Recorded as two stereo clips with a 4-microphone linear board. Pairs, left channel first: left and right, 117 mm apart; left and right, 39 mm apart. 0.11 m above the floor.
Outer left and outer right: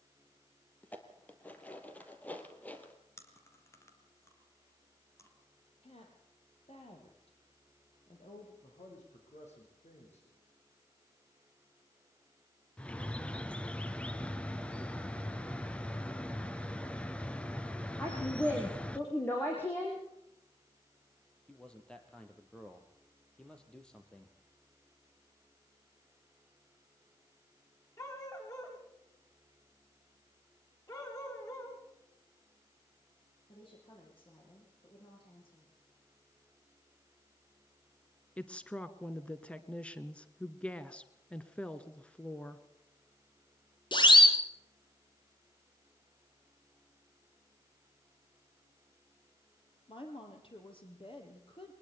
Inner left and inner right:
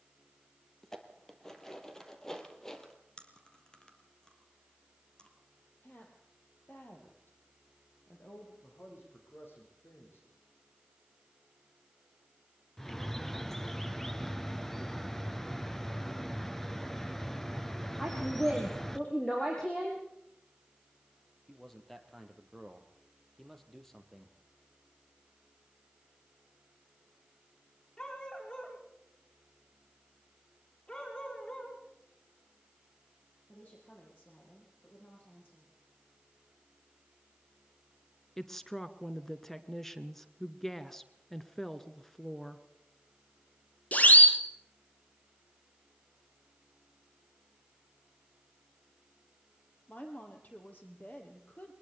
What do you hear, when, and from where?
0.8 s dishes clattering: 15° left (ahead or behind), 2 m
3.2 s chewing: 25° left (ahead or behind), 2 m
5.8 s a woman speaking: 60° left (ahead or behind), 5 m
8.6 s a man speaking: 70° left (ahead or behind), 7.5 m
12.8 s a bird: 10° left (ahead or behind), 0.9 m
18.0 s a woman speaking: 15° left (ahead or behind), 4 m
21.5 s a man speaking: 5° left (ahead or behind), 3 m
28.0 s a dog barking: 30° left (ahead or behind), 7.5 m
33.5 s a woman speaking: 45° left (ahead or behind), 6.5 m
38.4 s a woman speaking: 10° left (ahead or behind), 1.3 m
43.9 s a siren: 40° left (ahead or behind), 3 m
49.9 s a woman speaking: 45° left (ahead or behind), 4.5 m